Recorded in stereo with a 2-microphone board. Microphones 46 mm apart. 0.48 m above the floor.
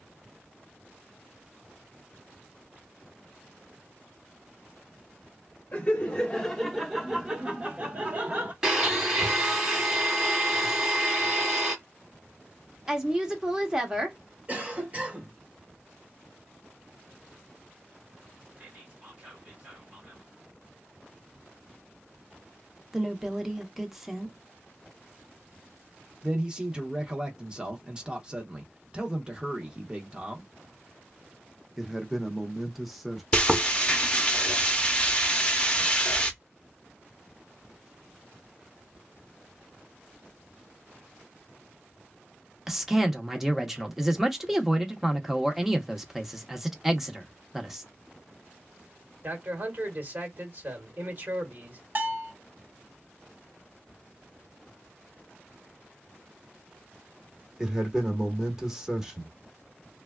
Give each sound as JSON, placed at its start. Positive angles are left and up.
{"t": 5.7, "sound": "laughter", "side_deg": 35, "distance_m": 0.9}
{"t": 8.6, "sound": "a blender", "side_deg": -10, "distance_m": 1.2}
{"t": 12.9, "sound": "a woman speaking", "side_deg": -15, "distance_m": 1.1}
{"t": 14.5, "sound": "a cough", "side_deg": -30, "distance_m": 1.5}
{"t": 18.6, "sound": "whispering", "side_deg": -25, "distance_m": 1.5}
{"t": 22.9, "sound": "a woman speaking", "side_deg": -10, "distance_m": 0.7}
{"t": 26.2, "sound": "a man speaking", "side_deg": -20, "distance_m": 0.7}
{"t": 31.8, "sound": "a man speaking", "side_deg": -5, "distance_m": 0.7}
{"t": 33.3, "sound": "frying", "side_deg": 25, "distance_m": 0.6}
{"t": 42.7, "sound": "a man speaking", "side_deg": -5, "distance_m": 0.7}
{"t": 49.2, "sound": "a man speaking", "side_deg": -50, "distance_m": 1.3}
{"t": 52.0, "sound": "a bell", "side_deg": -40, "distance_m": 1.0}
{"t": 57.6, "sound": "a man speaking", "side_deg": -15, "distance_m": 1.1}